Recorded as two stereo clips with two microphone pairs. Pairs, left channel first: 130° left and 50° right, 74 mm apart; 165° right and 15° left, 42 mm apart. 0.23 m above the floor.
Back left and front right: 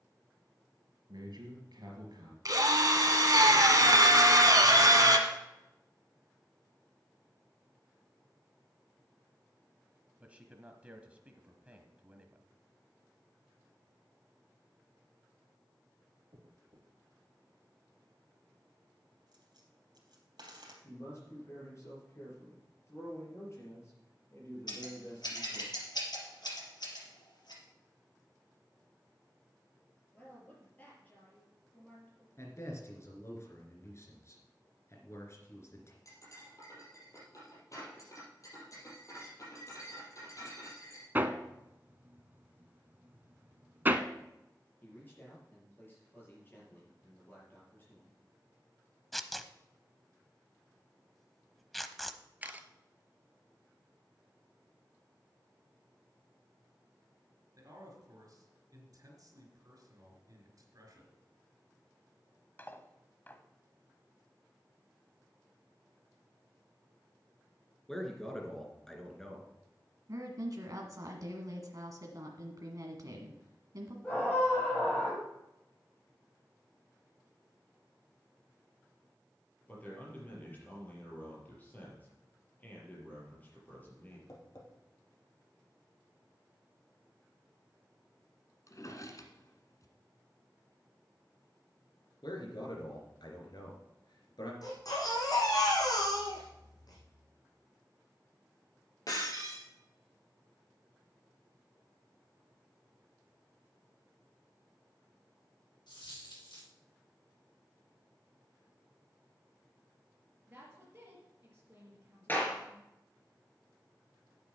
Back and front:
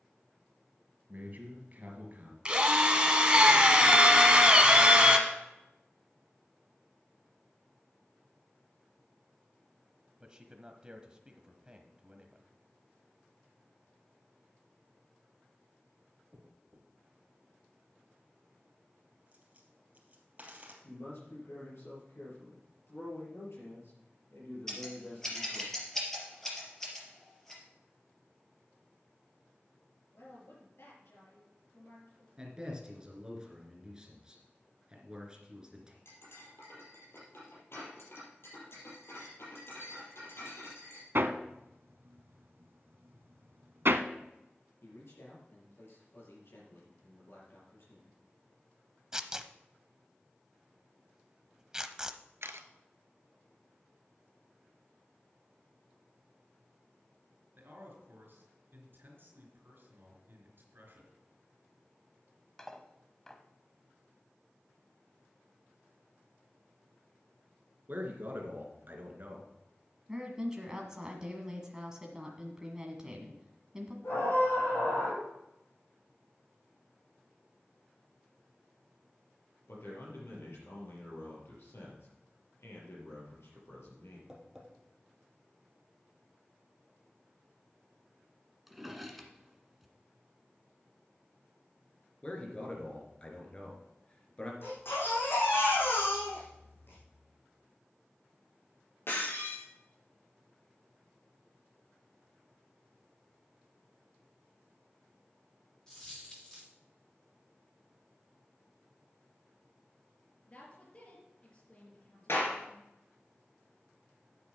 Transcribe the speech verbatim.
Major Cavalcante. But she could not dare to speak of her pain to anybody. He must prepare himself carefully, throw away no chance, and do the very best he can. Well, wouldn't that jive? Remarked. At best, he was a loafer and a nuisance. At worst, he was the t- He reached out and placed Fuzzy gently in the Black Doctor's hand. They are, of course, intensely personal in expression. Where he got it all, I don't know. Her adventure outside Déroulade's house had not been premeditated. Impul- But they're undiminished only in a relative sense, and in reference to present need. Where he got it all, I don't know. But I'm... That's what did it, exclaimed the Countess.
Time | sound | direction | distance
1.1 | a man speaking | 30° right | 3.5 m
2.5 | a drill | 45° right | 1.6 m
10.2 | a man speaking | straight ahead | 1.0 m
16.3 | a dropped coin | 40° right | 3 m
20.8 | a man speaking | straight behind | 5 m
24.7 | scissors | 115° left | 4 m
30.1 | a woman speaking | 160° right | 6 m
32.4 | a man speaking | 85° left | 3 m
36.0 | cutlery clinking | 175° left | 4.5 m
41.1 | hammering | 15° left | 0.8 m
44.8 | a man speaking | 165° right | 6 m
49.1 | tearing paper | 65° left | 0.6 m
52.4 | a camera shutter | 25° left | 0.9 m
57.6 | a man speaking | 15° right | 4 m
62.6 | cutlery clinking | 130° left | 0.8 m
67.9 | a man speaking | 50° left | 2.5 m
70.1 | a woman speaking | 55° right | 1.5 m
74.0 | a scream | 155° right | 6 m
79.7 | a man speaking | 165° right | 5 m
84.3 | tapping | 95° left | 3.5 m
88.7 | a drawer | 100° left | 1.3 m
92.2 | a man speaking | 135° left | 3 m
94.6 | a baby crying | 165° left | 4.5 m
99.1 | breaking glass | 170° left | 6 m
105.9 | a dropped coin | 120° left | 4.5 m
110.5 | a woman speaking | 120° right | 4 m
112.3 | a clap | 165° right | 3 m